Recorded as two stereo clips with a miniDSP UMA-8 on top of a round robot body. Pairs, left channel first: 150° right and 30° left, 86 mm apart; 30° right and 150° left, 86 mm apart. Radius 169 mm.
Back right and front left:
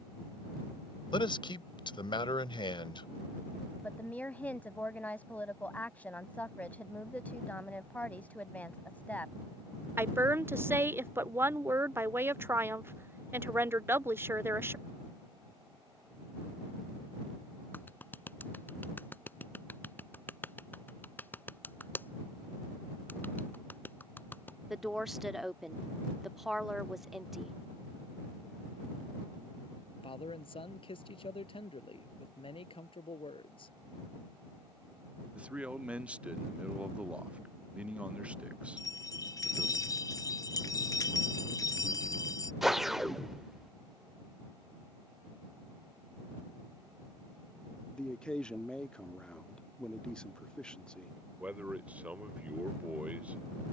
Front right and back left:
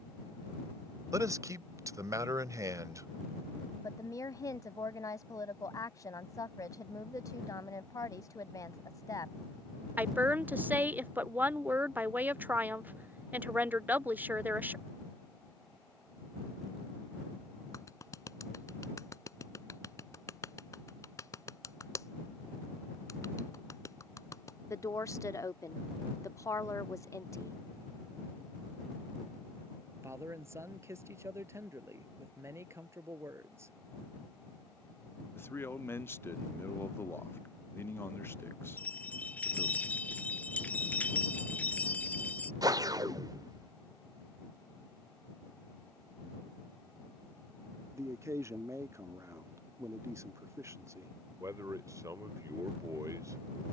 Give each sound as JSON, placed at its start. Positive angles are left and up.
{"t": 1.1, "sound": "a man speaking", "azimuth_deg": -160}
{"t": 3.8, "sound": "a woman speaking", "azimuth_deg": -80}
{"t": 10.0, "sound": "a woman speaking", "azimuth_deg": 85}
{"t": 17.7, "sound": "a clap", "azimuth_deg": -80}
{"t": 24.7, "sound": "a woman speaking", "azimuth_deg": -55}
{"t": 30.0, "sound": "a man speaking", "azimuth_deg": -150}
{"t": 35.4, "sound": "a man speaking", "azimuth_deg": -30}
{"t": 38.8, "sound": "a bell", "azimuth_deg": -105}
{"t": 42.6, "sound": "a whoosh", "azimuth_deg": 115}
{"t": 47.9, "sound": "a man speaking", "azimuth_deg": 140}
{"t": 51.4, "sound": "a man speaking", "azimuth_deg": 100}